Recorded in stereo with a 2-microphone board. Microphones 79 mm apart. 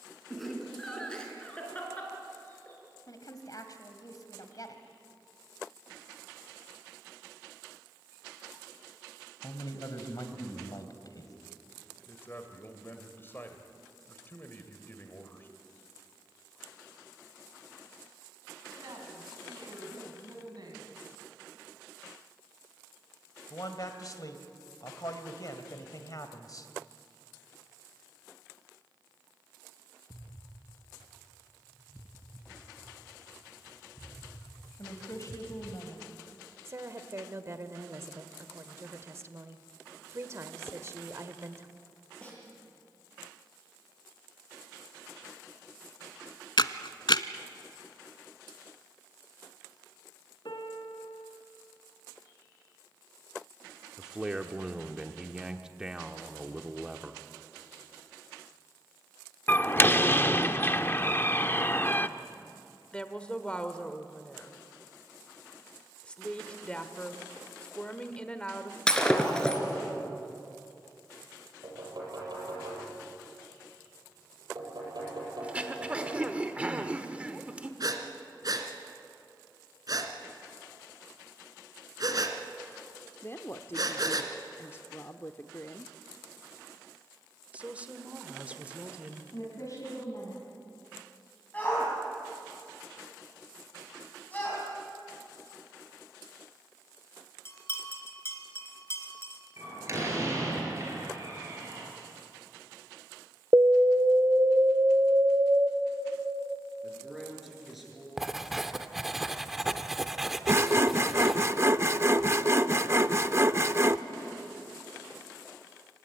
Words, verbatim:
When it comes to actual use, we don't get it. How many others might you like to be? It's that the old men have decided. There's too many of you giving orders. Go on back to sleep. I'll call you again if anything happens. An appreciable moment. Sarah had fared no better than Elizabeth, according to her testimony. Three times, said she, I have been... T- The flare bloomed and he yanked down on a little lever. There was a Wowzer over there. Sleek, dapper, squirming in and out of... Then what did you do? asked Rob with a grin. So Sir Morehouse was let in. An appreciable moment.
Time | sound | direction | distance
0.3 | laughter | centre (ahead or behind) | 4.5 m
3.1 | a woman speaking | 55° left (ahead or behind) | 2.5 m
9.4 | a man speaking | 55° left (ahead or behind) | 2.5 m
12.1 | a man speaking | 30° left (ahead or behind) | 2 m
18.7 | a woman speaking | 60° right (ahead or behind) | 4.5 m
23.5 | a man speaking | 50° left (ahead or behind) | 2 m
30.1 | an explosion | 40° left (ahead or behind) | 1.0 m
34.8 | a woman speaking | 50° left (ahead or behind) | 2.5 m
36.6 | a woman speaking | 35° right (ahead or behind) | 1.3 m
40.7 | dishes clattering | 20° left (ahead or behind) | 1.0 m
42.2 | a snare drum | 15° left (ahead or behind) | 9 m
46.6 | a camera shutter | 70° left (ahead or behind) | 0.7 m
50.5 | a piano | 85° left | 2 m
54.0 | a man speaking | 10° right (ahead or behind) | 0.9 m
59.5 | a door slam | 30° left (ahead or behind) | 0.7 m
62.9 | a woman speaking | 15° left (ahead or behind) | 1.1 m
68.9 | breaking glass | 10° left (ahead or behind) | 2.5 m
71.6 | knocking | 60° right (ahead or behind) | 8.5 m
75.4 | throat clearing | 15° right (ahead or behind) | 1.4 m
77.8 | breathing | 55° right (ahead or behind) | 1.8 m
83.2 | a woman speaking | 35° left (ahead or behind) | 0.8 m
87.5 | a woman speaking | 20° right (ahead or behind) | 1.4 m
89.3 | a woman speaking | 45° left (ahead or behind) | 4 m
91.5 | a shout | 20° left (ahead or behind) | 3.5 m
97.5 | a bell | 35° left (ahead or behind) | 2.5 m
99.6 | a door slam | 40° right (ahead or behind) | 6.5 m
103.5 | an alarm | 45° right (ahead or behind) | 1.1 m
106.8 | a man speaking | centre (ahead or behind) | 6.5 m
108.2 | writing | centre (ahead or behind) | 0.9 m
110.5 | sawing | 35° right (ahead or behind) | 0.6 m